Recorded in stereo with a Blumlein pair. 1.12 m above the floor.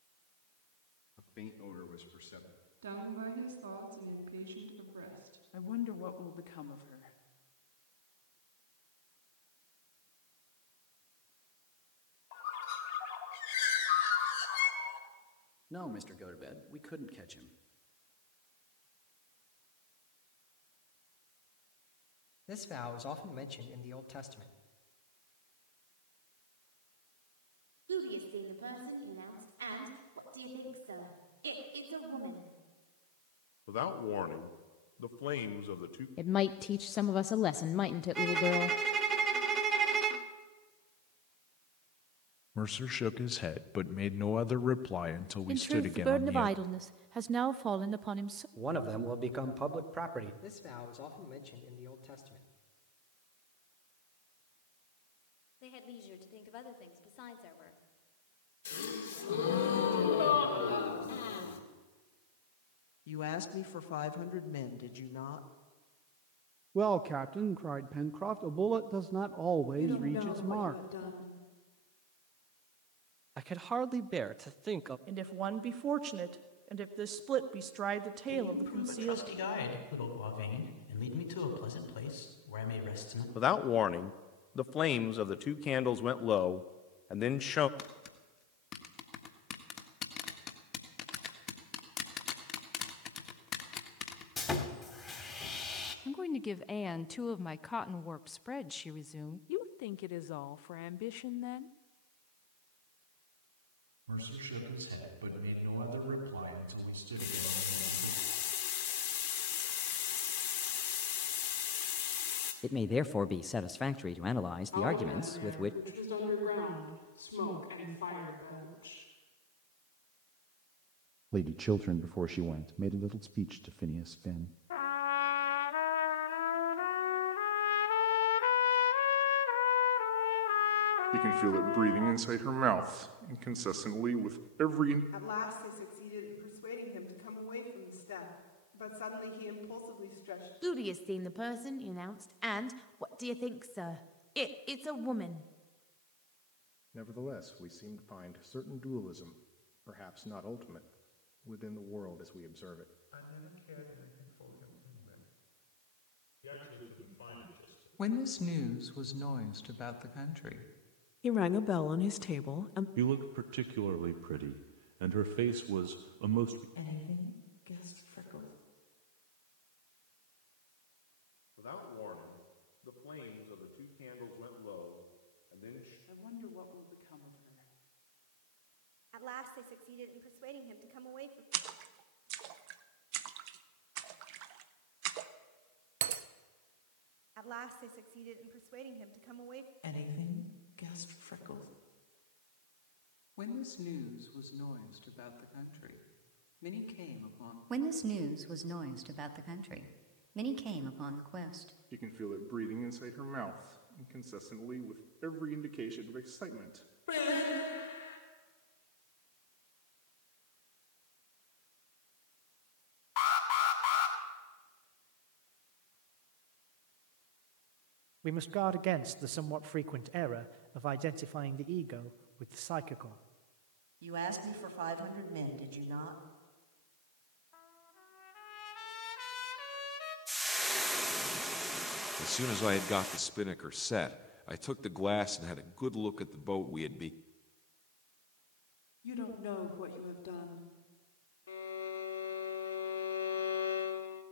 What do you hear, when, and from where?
1.2 s a man speaking: 25° left, 1.6 m; by 2.5 s 75° left, 2.5 m
2.8 s a woman speaking: 65° right, 2.5 m
5.5 s a woman speaking: 55° left, 1.9 m
12.3 s a bird: 50° left, 2 m
15.7 s a man speaking: straight ahead, 1.3 m
22.5 s a man speaking: 25° left, 1.9 m
27.9 s a woman speaking: 70° right, 2 m
33.7 s a man speaking: 55° left, 1.0 m
36.2 s a woman speaking: 30° left, 0.5 m
38.1 s a violin: 20° right, 1.4 m
42.5 s a man speaking: 25° left, 0.7 m
45.5 s a woman speaking: 25° right, 0.7 m
48.6 s a man speaking: 15° right, 1.4 m
50.4 s a man speaking: 35° left, 1.9 m
55.6 s a woman speaking: 40° left, 2 m
58.6 s a gasp: 65° left, 2 m
63.1 s a woman speaking: 55° left, 1.4 m
66.8 s a man speaking: 20° right, 0.6 m
69.8 s a woman speaking: 60° left, 3.5 m
73.4 s a man speaking: 20° right, 0.6 m
75.1 s a woman speaking: 30° right, 1.2 m
78.3 s a man speaking: 55° left, 3.5 m
83.3 s a man speaking: 30° left, 0.6 m
87.8 s tapping: 30° left, 1.6 m
94.4 s sawing: 15° left, 1.7 m
96.0 s a woman speaking: 15° left, 0.6 m
99.5 s a woman speaking: 50° left, 0.5 m
104.1 s a man speaking: 70° right, 3 m
107.2 s a running tap: 45° left, 2 m
112.6 s a man speaking: 15° left, 0.6 m
114.7 s a woman speaking: 65° left, 4 m
121.3 s a man speaking: 20° right, 0.5 m
124.7 s a trumpet: 60° left, 0.5 m
131.1 s a man speaking: 30° right, 1.3 m
135.1 s a woman speaking: 65° left, 3.5 m
140.6 s a woman speaking: straight ahead, 1.0 m
146.9 s a man speaking: 10° left, 1.0 m
153.1 s a man speaking: 65° left, 4 m
156.4 s a man speaking: 70° left, 4 m
158.0 s a woman speaking: 25° left, 1.9 m
161.2 s a woman speaking: 25° left, 0.9 m
163.0 s a man speaking: 55° right, 0.8 m
166.8 s a woman speaking: 70° left, 1.8 m
171.6 s a man speaking: 65° left, 1.7 m
176.1 s a woman speaking: 60° left, 2.5 m
179.1 s a woman speaking: 50° right, 1.7 m
181.5 s a splash: 45° right, 0.8 m
186.0 s breaking glass: 55° right, 0.9 m
187.4 s a woman speaking: 40° right, 1.7 m
189.8 s a woman speaking: 65° left, 1.9 m
193.4 s a woman speaking: 55° left, 2.5 m
197.7 s a woman speaking: 25° right, 1.6 m
201.9 s a man speaking: 20° right, 1.3 m
207.1 s singing: 60° left, 3.5 m
213.2 s an alarm: 45° left, 2.5 m
218.2 s a man speaking: 45° right, 0.8 m
224.0 s a woman speaking: 60° right, 2.5 m
227.5 s a trumpet: 30° left, 2 m
230.3 s frying: straight ahead, 0.9 m
232.2 s a man speaking: 10° left, 0.6 m
239.0 s a woman speaking: 55° left, 2.5 m
241.5 s a violin: 65° left, 1.1 m